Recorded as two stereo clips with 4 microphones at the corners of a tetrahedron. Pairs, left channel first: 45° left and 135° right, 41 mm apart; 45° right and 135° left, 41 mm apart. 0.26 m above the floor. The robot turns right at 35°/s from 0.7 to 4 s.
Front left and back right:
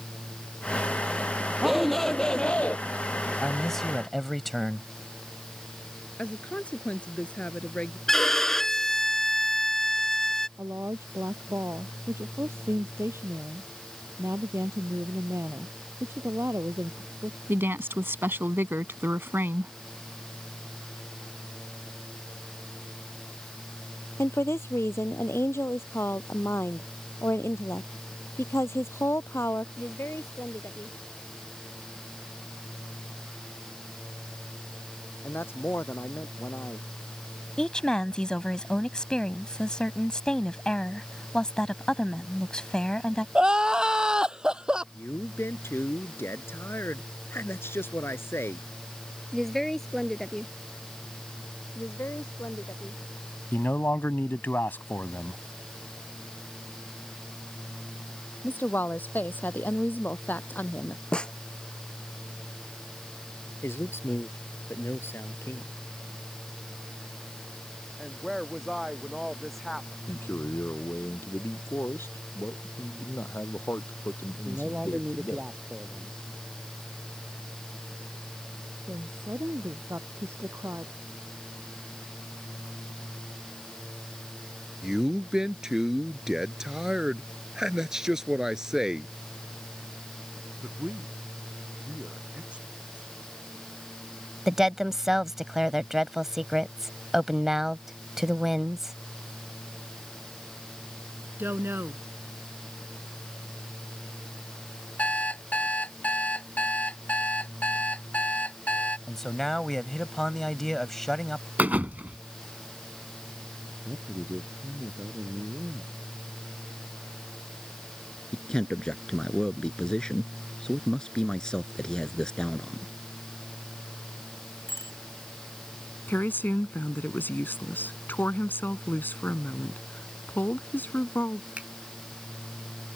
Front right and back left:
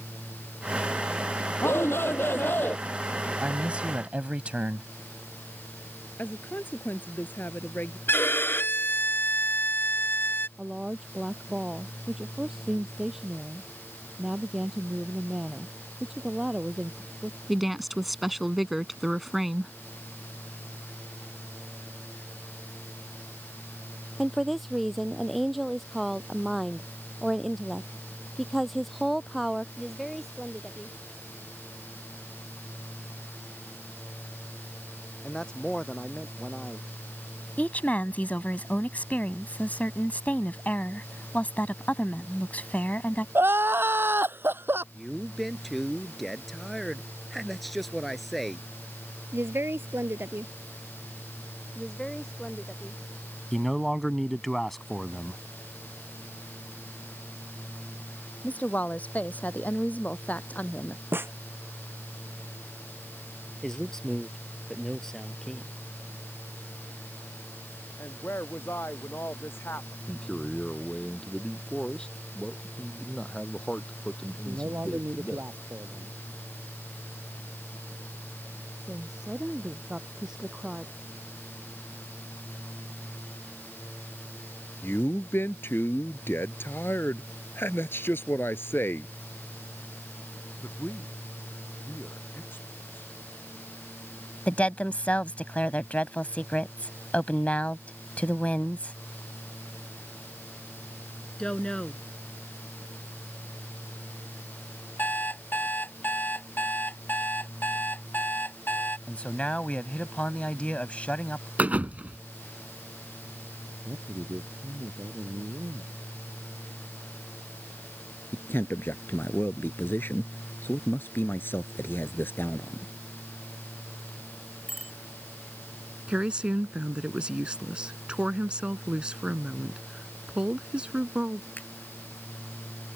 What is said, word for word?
I miss you at every turn. As a consequence of this habit of regular... A large black ball, which at first seemed stationary, now began to move in a manner which the latter was inconsistent. He danced with special vigor to the refrain. And for this reason, an angel is called a mind, or an intellect, because his whole power... It is very splendid of you. And that's more than I meant when I... Each man sees over his own experience a certain stain of error, whilst that of other men looks fair and... You've been too dead tired, and that's just what I say. It is very splendid of you. It is very splendid of you. He no longer needed to ask for them. Mister Waller's face had the unreasonable effect on him. His lips moved, but no sound came. And where was I when all this happened? He carried her away into the deep forest, but he did not have the heart to put them in. He no longer needed to ask for them. Then suddenly, Baptiste cried. You've been too dead tired, and that's just what I say. But we, we are experts. The dead themselves declare their dreadful secrets, open-mouthed, to the winds. Don't know. And so now we have hit upon the idea of shutting up. He can't object to my worldly position, so it must be myself that he has this down on. Harry soon found that it was useless, tore himself loose for a moment, pulled his revolver...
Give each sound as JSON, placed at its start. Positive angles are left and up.
{"t": 1.6, "sound": "a shout", "azimuth_deg": -50}
{"t": 3.4, "sound": "a man speaking", "azimuth_deg": 105}
{"t": 6.2, "sound": "a woman speaking", "azimuth_deg": -15}
{"t": 8.1, "sound": "a violin", "azimuth_deg": -35}
{"t": 10.6, "sound": "a woman speaking", "azimuth_deg": -145}
{"t": 17.5, "sound": "a woman speaking", "azimuth_deg": -140}
{"t": 24.2, "sound": "a woman speaking", "azimuth_deg": 40}
{"t": 29.8, "sound": "a woman speaking", "azimuth_deg": 40}
{"t": 35.2, "sound": "a man speaking", "azimuth_deg": 25}
{"t": 37.6, "sound": "a woman speaking", "azimuth_deg": -20}
{"t": 43.4, "sound": "crying", "azimuth_deg": 155}
{"t": 44.9, "sound": "a man speaking", "azimuth_deg": 40}
{"t": 49.3, "sound": "a woman speaking", "azimuth_deg": 125}
{"t": 51.8, "sound": "a woman speaking", "azimuth_deg": 30}
{"t": 53.5, "sound": "a man speaking", "azimuth_deg": 40}
{"t": 58.4, "sound": "a woman speaking", "azimuth_deg": 0}
{"t": 61.1, "sound": "a snare drum", "azimuth_deg": 110}
{"t": 63.6, "sound": "a man speaking", "azimuth_deg": 30}
{"t": 68.0, "sound": "a woman speaking", "azimuth_deg": -40}
{"t": 70.1, "sound": "a man speaking", "azimuth_deg": 20}
{"t": 74.5, "sound": "a man speaking", "azimuth_deg": 160}
{"t": 78.9, "sound": "a woman speaking", "azimuth_deg": -150}
{"t": 84.8, "sound": "a man speaking", "azimuth_deg": -60}
{"t": 90.6, "sound": "a man speaking", "azimuth_deg": -75}
{"t": 94.5, "sound": "a woman speaking", "azimuth_deg": -60}
{"t": 101.4, "sound": "a woman speaking", "azimuth_deg": -110}
{"t": 105.0, "sound": "an alarm clock", "azimuth_deg": -10}
{"t": 109.1, "sound": "a man speaking", "azimuth_deg": -30}
{"t": 111.6, "sound": "a thud", "azimuth_deg": 180}
{"t": 113.8, "sound": "a man speaking", "azimuth_deg": 170}
{"t": 118.3, "sound": "a man speaking", "azimuth_deg": -25}
{"t": 124.7, "sound": "a bicycle bell", "azimuth_deg": 40}
{"t": 126.1, "sound": "a woman speaking", "azimuth_deg": 75}
{"t": 131.6, "sound": "a finger snap", "azimuth_deg": -85}